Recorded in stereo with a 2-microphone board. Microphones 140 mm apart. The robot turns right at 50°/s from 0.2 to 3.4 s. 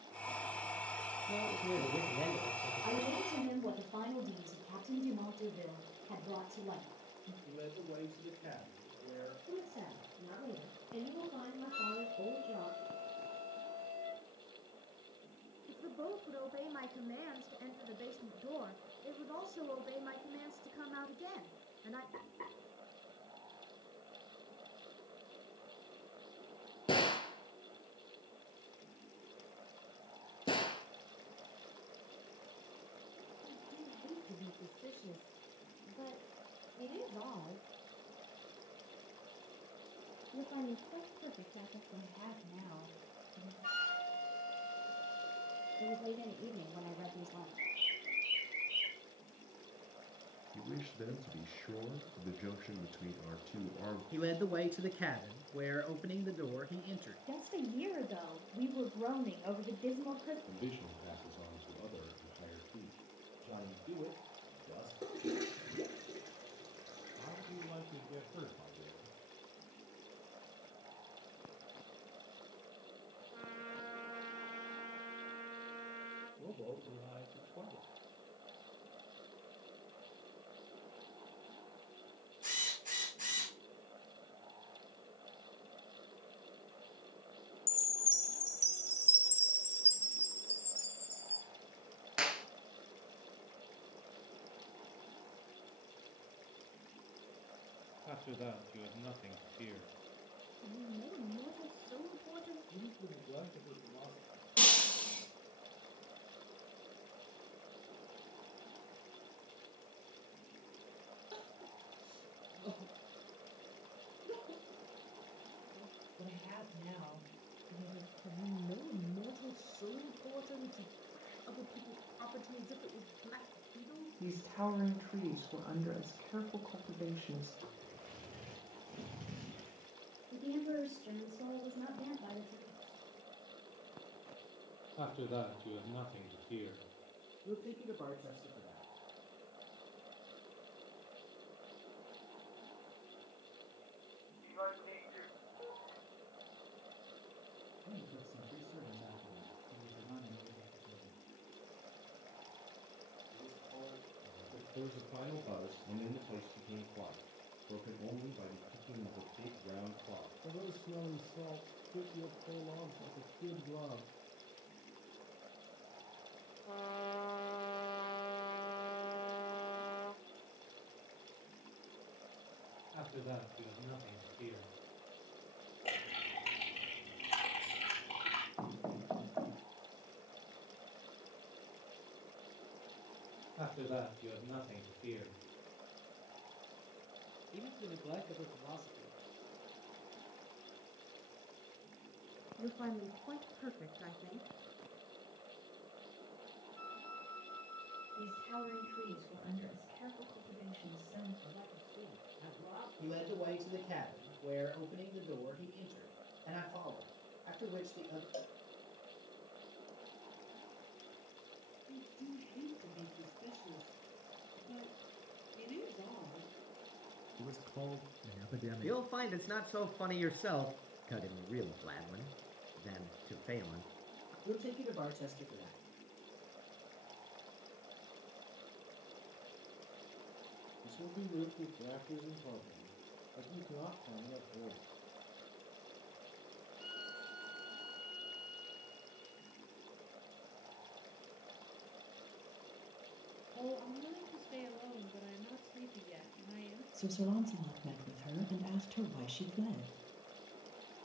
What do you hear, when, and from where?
1.3 s a man speaking: 130° left, 2.5 m; by 3.6 s 125° right, 2.5 m
2.8 s a woman speaking: 25° right (ahead or behind), 5 m; by 7.3 s 50° right (ahead or behind), 5 m
7.4 s a man speaking: 80° right, 6.5 m
9.5 s a woman speaking: 55° right (ahead or behind), 3.5 m
11.7 s a flute: 40° right (ahead or behind), 5 m
15.7 s a woman speaking: 20° right (ahead or behind), 1.3 m
22.1 s frying: 70° right (ahead or behind), 8 m
26.9 s a gunshot: 40° left (ahead or behind), 1.1 m
33.4 s a woman speaking: 15° left (ahead or behind), 3.5 m
40.3 s a woman speaking: 40° left (ahead or behind), 1.6 m
41.9 s a woman speaking: 60° right (ahead or behind), 4.5 m
43.6 s a flute: 75° right (ahead or behind), 4.5 m
45.8 s a woman speaking: 20° right (ahead or behind), 2.5 m
47.6 s a bird: 20° right (ahead or behind), 3.5 m
50.5 s a man speaking: 5° left (ahead or behind), 1.6 m
54.1 s a man speaking: 10° right (ahead or behind), 1.1 m
57.3 s a woman speaking: 10° right (ahead or behind), 1.9 m
60.5 s a man speaking: 45° left (ahead or behind), 2.5 m
63.4 s a man speaking: 70° right (ahead or behind), 3 m
65.0 s a toilet flushing: 30° right (ahead or behind), 1.8 m
67.2 s a man speaking: 50° right (ahead or behind), 3 m
73.3 s a trumpet: 30° right (ahead or behind), 4 m
76.4 s a man speaking: 10° right (ahead or behind), 2.5 m
82.4 s a drill: 70° right (ahead or behind), 5.5 m
87.7 s a chime: 50° left (ahead or behind), 0.9 m
92.2 s a clap: 5° right (ahead or behind), 1.3 m
98.1 s a man speaking: 10° left (ahead or behind), 1.8 m
100.6 s a woman speaking: 10° right (ahead or behind), 1.1 m
102.7 s a man speaking: 40° left (ahead or behind), 2.5 m
104.6 s breaking glass: 10° left (ahead or behind), 1.7 m
111.3 s crying: 40° right (ahead or behind), 1.2 m
116.2 s a woman speaking: 70° right (ahead or behind), 8.5 m
118.2 s a woman speaking: 25° left (ahead or behind), 1.5 m
124.2 s a woman speaking: 20° right (ahead or behind), 3 m
127.6 s footsteps: 80° right, 5.5 m; by 129.8 s 75° right (ahead or behind), 7 m
130.3 s a woman speaking: 60° right (ahead or behind), 3.5 m
135.0 s a man speaking: 50° left (ahead or behind), 3 m
137.4 s a man speaking: 15° right (ahead or behind), 3.5 m
144.4 s a man speaking: 35° left (ahead or behind), 3 m
147.8 s a man speaking: 50° right (ahead or behind), 5 m
153.3 s a man speaking: 60° right (ahead or behind), 6 m
154.8 s a man speaking: 60° right (ahead or behind), 2.5 m
160.4 s a man speaking: 35° left (ahead or behind), 1.9 m
166.7 s a trumpet: 35° left (ahead or behind), 0.7 m
172.9 s a man speaking: 75° right (ahead or behind), 7.5 m
175.8 s typing on a keyboard: 50° left (ahead or behind), 4 m
178.6 s knocking: 25° right (ahead or behind), 4.5 m
183.6 s a man speaking: 50° right (ahead or behind), 4.5 m
187.5 s a man speaking: centre (ahead or behind), 2.5 m
192.6 s a woman speaking: 5° left (ahead or behind), 1.6 m
196.8 s a flute: 10° left (ahead or behind), 0.6 m
198.2 s a woman speaking: 55° right (ahead or behind), 7.5 m
201.4 s a man speaking: 65° right (ahead or behind), 4 m
203.0 s a man speaking: 65° right (ahead or behind), 4.5 m
208.3 s a cowbell: 70° left (ahead or behind), 0.9 m
211.9 s a woman speaking: 50° left (ahead or behind), 2 m
217.4 s a man speaking: 20° right (ahead or behind), 1.4 m
218.8 s a man speaking: 10° left (ahead or behind), 1.3 m
224.4 s a man speaking: 45° right (ahead or behind), 5.5 m
230.8 s a man speaking: 45° left (ahead or behind), 2.5 m
236.8 s a violin: 5° right (ahead or behind), 0.9 m
243.6 s a woman speaking: 5° right (ahead or behind), 1.9 m
246.9 s a woman speaking: centre (ahead or behind), 3 m